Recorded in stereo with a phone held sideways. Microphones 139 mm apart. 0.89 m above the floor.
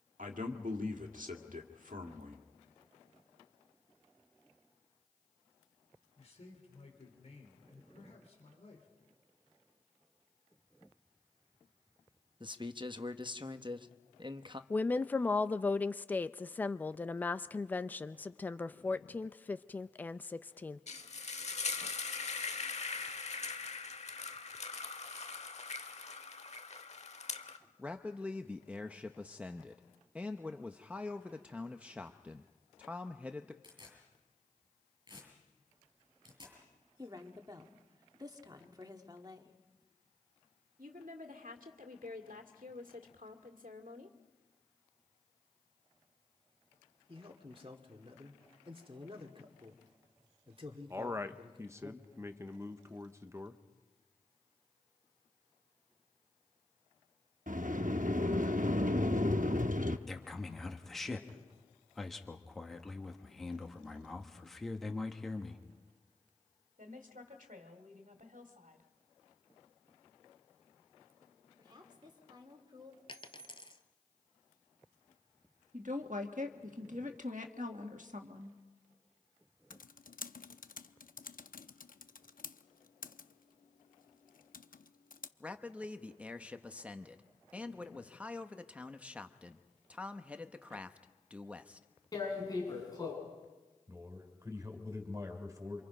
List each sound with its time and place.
0.2 s a man speaking: 70° right (ahead or behind), 2 m
6.2 s a man speaking: 50° left (ahead or behind), 3.5 m
12.4 s a man speaking: 35° right (ahead or behind), 1.0 m
14.7 s a woman speaking: 15° left (ahead or behind), 0.6 m
20.9 s frying: 50° left (ahead or behind), 1.0 m
27.8 s a man speaking: 10° right (ahead or behind), 0.7 m
33.6 s tearing paper: 30° right (ahead or behind), 7 m
37.0 s a woman speaking: 30° right (ahead or behind), 1.7 m
40.8 s a woman speaking: 75° right (ahead or behind), 2 m
47.1 s a man speaking: 40° right (ahead or behind), 2 m
50.9 s a man speaking: 20° right (ahead or behind), 1.0 m
57.5 s a sliding door: 70° right (ahead or behind), 0.7 m
60.1 s a man speaking: centre (ahead or behind), 1.6 m
66.8 s a woman speaking: 75° right (ahead or behind), 2 m
71.6 s a woman speaking: 30° right (ahead or behind), 3 m
73.1 s a dropped coin: 35° left (ahead or behind), 1.1 m
75.7 s a woman speaking: 65° right (ahead or behind), 1.7 m
79.7 s typing on a keyboard: 85° left, 0.6 m
85.4 s a man speaking: 10° right (ahead or behind), 1.1 m
92.1 s tearing paper: 30° left (ahead or behind), 6 m
93.9 s a man speaking: 25° right (ahead or behind), 3.5 m